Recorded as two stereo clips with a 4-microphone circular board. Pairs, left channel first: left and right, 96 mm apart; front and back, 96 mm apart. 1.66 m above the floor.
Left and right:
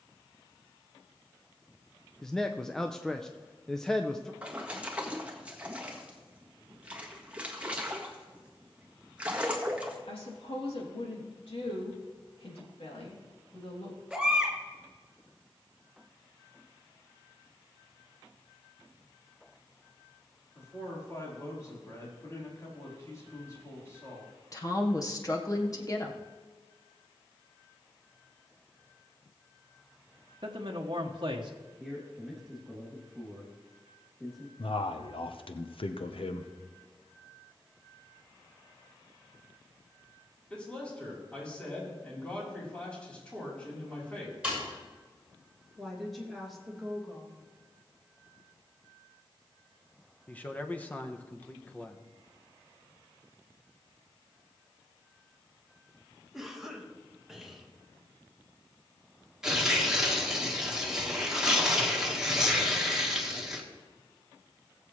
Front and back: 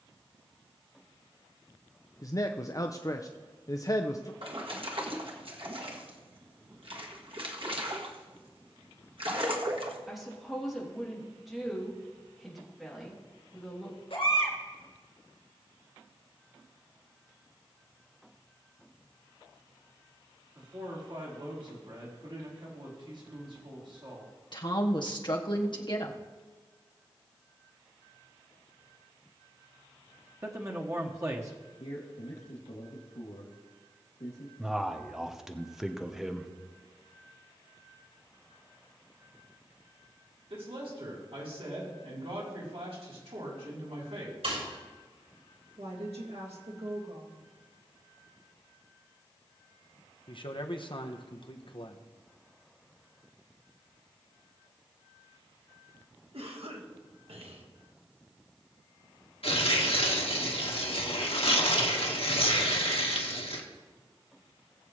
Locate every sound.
2.2 s a man speaking: 10° left, 0.6 m
4.4 s a splash: 165° right, 1.6 m
10.1 s a woman speaking: 90° left, 3 m
14.1 s a baby crying: 10° right, 3 m
20.6 s a man speaking: 145° left, 4.5 m
24.5 s a woman speaking: 40° left, 1.5 m
30.4 s a man speaking: 125° right, 1.1 m
31.8 s a man speaking: straight ahead, 3 m
34.6 s a man speaking: 95° left, 1.0 m
40.5 s a man speaking: 170° left, 4 m
44.4 s a pop: 170° right, 6 m
45.8 s a woman speaking: straight behind, 3 m
50.3 s a man speaking: 20° left, 1.1 m
56.3 s a cough: 175° right, 1.8 m
59.4 s tearing paper: 5° right, 1.7 m